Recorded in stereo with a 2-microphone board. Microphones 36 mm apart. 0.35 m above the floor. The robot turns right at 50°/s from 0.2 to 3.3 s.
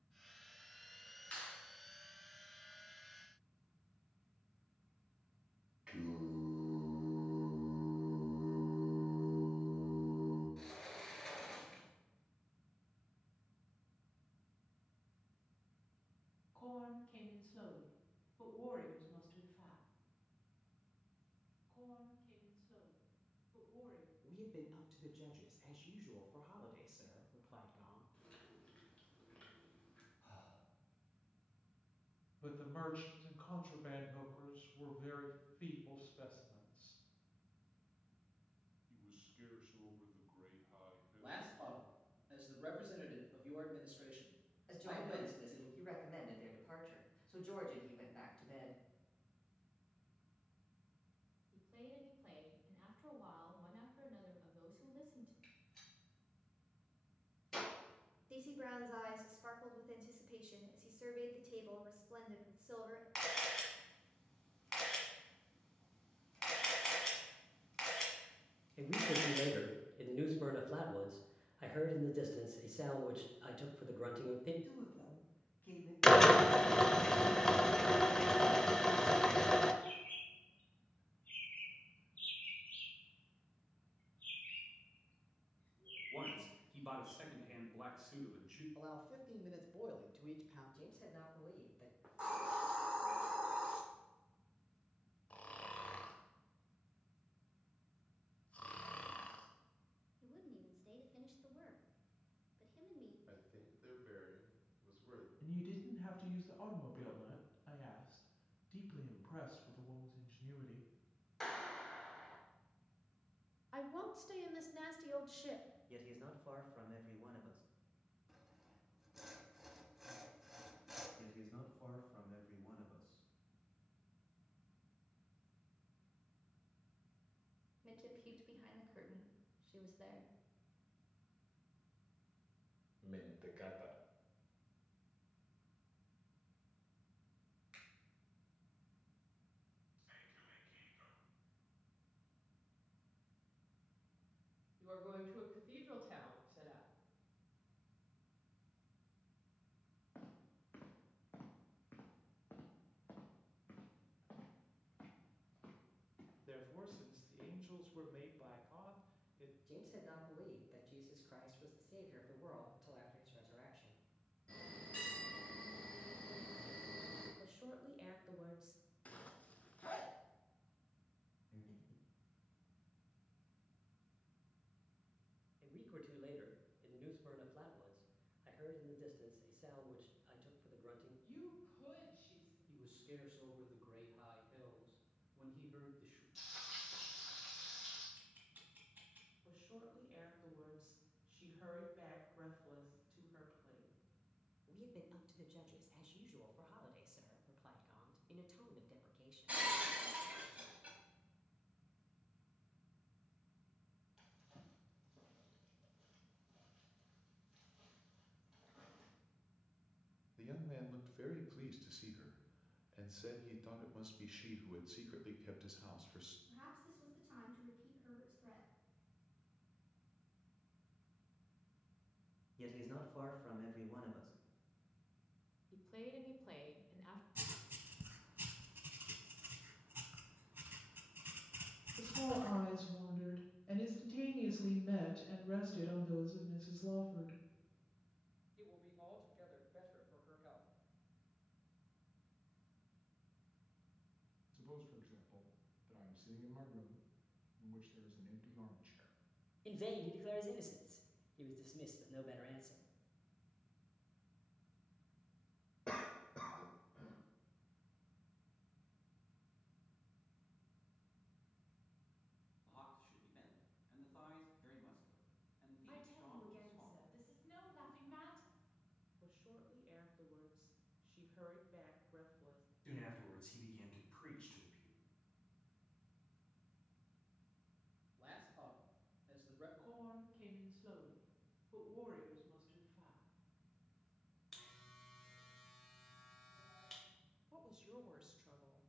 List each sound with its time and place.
1.3 s a clap: 40° left (ahead or behind), 2.5 m; by 1.6 s 50° left (ahead or behind), 2.5 m
5.9 s singing: 20° right (ahead or behind), 3 m
10.6 s a sliding door: 15° left (ahead or behind), 1.0 m
16.6 s a woman speaking: 40° left (ahead or behind), 2 m
21.7 s a woman speaking: 20° left (ahead or behind), 3 m
24.2 s a woman speaking: 5° right (ahead or behind), 0.9 m
28.1 s chewing: 35° left (ahead or behind), 1.7 m
30.2 s breathing: 70° left (ahead or behind), 1.9 m
32.4 s a man speaking: 40° left (ahead or behind), 1.4 m
38.9 s a man speaking: 30° right (ahead or behind), 1.3 m
41.2 s a man speaking: 30° right (ahead or behind), 2 m
44.7 s a woman speaking: 25° left (ahead or behind), 2.5 m
51.5 s a woman speaking: 45° right (ahead or behind), 1.4 m
55.4 s a gunshot: 10° left (ahead or behind), 3.5 m
58.3 s a woman speaking: 25° right (ahead or behind), 0.8 m
63.1 s a camera shutter: 20° left (ahead or behind), 1.6 m
68.8 s a man speaking: 15° right (ahead or behind), 1.0 m
74.6 s a woman speaking: 55° left (ahead or behind), 2.5 m
76.0 s a drill: 15° left (ahead or behind), 0.5 m
79.8 s a bird: 50° left (ahead or behind), 1.2 m
86.1 s a man speaking: 10° right (ahead or behind), 1.5 m
88.8 s a man speaking: 15° right (ahead or behind), 1.0 m
90.7 s a man speaking: 30° left (ahead or behind), 1.4 m
92.0 s a hiss: 30° right (ahead or behind), 3 m
95.3 s snoring: 45° left (ahead or behind), 0.6 m
100.2 s a woman speaking: 5° right (ahead or behind), 1.1 m
103.3 s a man speaking: 40° right (ahead or behind), 2 m
105.4 s a woman speaking: 30° left (ahead or behind), 2 m
111.4 s a clap: 15° left (ahead or behind), 1.2 m
113.7 s a woman speaking: 5° left (ahead or behind), 0.8 m
115.9 s a man speaking: 35° right (ahead or behind), 1.0 m
118.3 s sawing: 10° right (ahead or behind), 0.6 m
121.2 s a man speaking: 15° left (ahead or behind), 2 m
127.8 s a woman speaking: 25° right (ahead or behind), 1.2 m
133.0 s a man speaking: 35° right (ahead or behind), 1.2 m
137.7 s a finger snap: 20° right (ahead or behind), 2 m
140.0 s whispering: 40° right (ahead or behind), 1.5 m
144.8 s a woman speaking: 45° right (ahead or behind), 1.6 m
150.2 s footsteps: 45° left (ahead or behind), 1.7 m; by 157.5 s 25° left (ahead or behind), 3 m
156.5 s a man speaking: 25° right (ahead or behind), 1.0 m
159.7 s a man speaking: centre (ahead or behind), 1.0 m
164.5 s a bell: 30° left (ahead or behind), 2.5 m
167.4 s a woman speaking: 15° right (ahead or behind), 0.9 m
169.1 s a zipper: 50° left (ahead or behind), 0.6 m
171.5 s breathing: 15° left (ahead or behind), 1.3 m
175.6 s a man speaking: 35° right (ahead or behind), 1.0 m
181.2 s a woman speaking: 45° left (ahead or behind), 2.5 m
182.7 s a man speaking: 25° right (ahead or behind), 1.1 m
186.3 s frying: centre (ahead or behind), 3 m
188.2 s ticking: 55° right (ahead or behind), 1.2 m
189.4 s a woman speaking: 20° right (ahead or behind), 1.8 m
194.7 s a woman speaking: 15° right (ahead or behind), 0.9 m
199.5 s breaking glass: 45° right (ahead or behind), 1.1 m
204.2 s a drawer: 10° right (ahead or behind), 3 m
210.4 s a man speaking: 15° right (ahead or behind), 0.9 m
216.5 s a woman speaking: 30° right (ahead or behind), 2.5 m
222.6 s a man speaking: 5° left (ahead or behind), 1.0 m
225.7 s a woman speaking: 15° left (ahead or behind), 0.8 m
227.3 s writing: 75° right (ahead or behind), 0.5 m
232.0 s a woman speaking: 20° left (ahead or behind), 1.2 m
238.6 s a woman speaking: 5° right (ahead or behind), 1.3 m
244.5 s a man speaking: 35° right (ahead or behind), 1.8 m
249.7 s a man speaking: 15° left (ahead or behind), 1.1 m
255.9 s a cough: 30° left (ahead or behind), 0.9 m
262.7 s a man speaking: 40° left (ahead or behind), 2.0 m
265.9 s a woman speaking: 20° left (ahead or behind), 2 m
269.2 s a woman speaking: 25° right (ahead or behind), 0.9 m
272.9 s a man speaking: 30° left (ahead or behind), 2.5 m
278.2 s a man speaking: 45° right (ahead or behind), 1.4 m
279.8 s a woman speaking: 30° right (ahead or behind), 1.4 m
284.5 s a buzzer: 10° left (ahead or behind), 0.9 m
287.5 s a woman speaking: 15° right (ahead or behind), 0.8 m